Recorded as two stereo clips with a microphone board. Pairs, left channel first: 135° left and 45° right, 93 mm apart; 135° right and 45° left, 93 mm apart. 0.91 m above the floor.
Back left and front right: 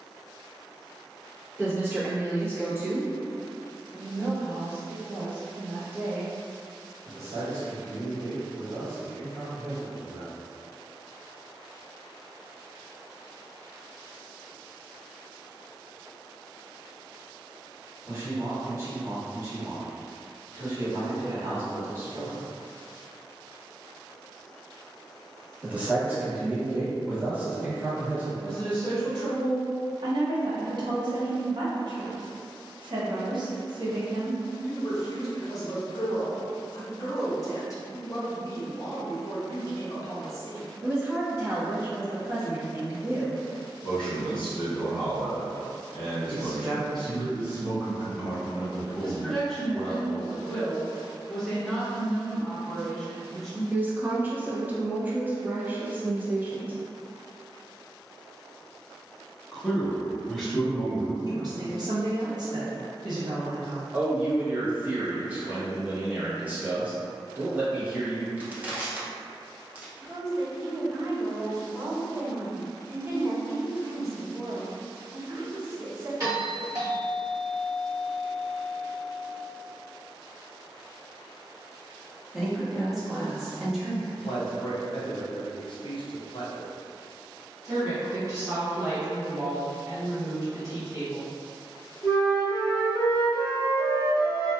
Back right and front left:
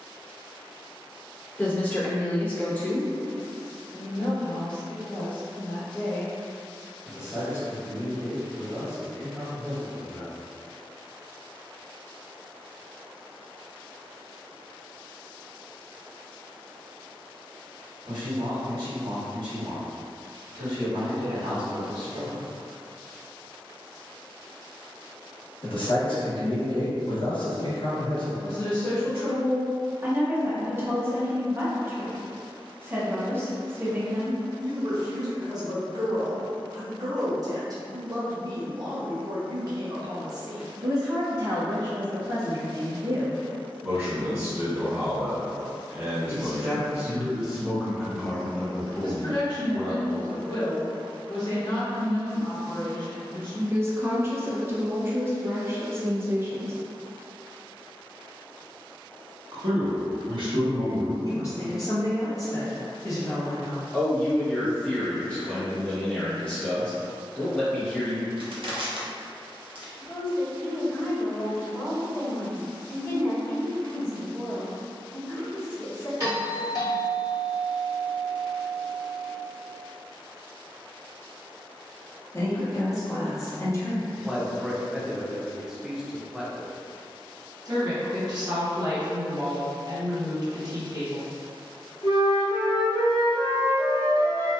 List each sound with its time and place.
1.6 s a woman speaking: 85° right, 0.7 m
3.9 s a woman speaking: 110° right, 0.8 m
7.0 s a man speaking: 90° right, 1.2 m
18.0 s a man speaking: 10° left, 1.4 m
25.6 s a man speaking: 115° right, 1.0 m
28.4 s a woman speaking: 165° right, 0.9 m
30.0 s a woman speaking: 15° right, 0.7 m
34.6 s a woman speaking: 90° left, 0.8 m
40.8 s a woman speaking: 15° left, 0.6 m
43.8 s a man speaking: 110° left, 0.7 m
46.3 s a man speaking: 35° right, 0.8 m
49.0 s a woman speaking: 140° right, 1.0 m
53.7 s a woman speaking: 10° left, 0.5 m
59.5 s a man speaking: 50° left, 1.1 m
61.2 s a woman speaking: 80° right, 0.7 m
63.9 s a man speaking: 80° right, 0.7 m
68.4 s crushing: 30° left, 0.6 m
70.0 s a woman speaking: 80° right, 1.2 m
76.2 s a doorbell: 5° left, 1.3 m
82.3 s a woman speaking: 130° right, 0.8 m
84.1 s a man speaking: 130° left, 0.6 m
87.7 s a woman speaking: 5° left, 1.4 m
92.0 s a flute: 155° right, 0.7 m